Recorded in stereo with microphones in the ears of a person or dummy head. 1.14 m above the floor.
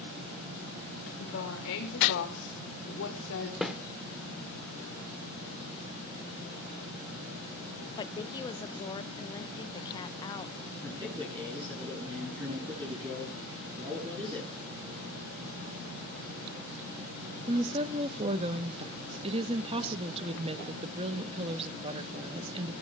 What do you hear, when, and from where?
1.2 s a woman speaking: 75° left (ahead or behind), 4.5 m; by 3.5 s 65° left (ahead or behind), 3.5 m
3.6 s a snare drum: 5° right (ahead or behind), 1.2 m
8.0 s a woman speaking: 20° left (ahead or behind), 0.8 m
10.8 s a man speaking: 25° right (ahead or behind), 8.5 m
17.5 s a woman speaking: 30° right (ahead or behind), 1.1 m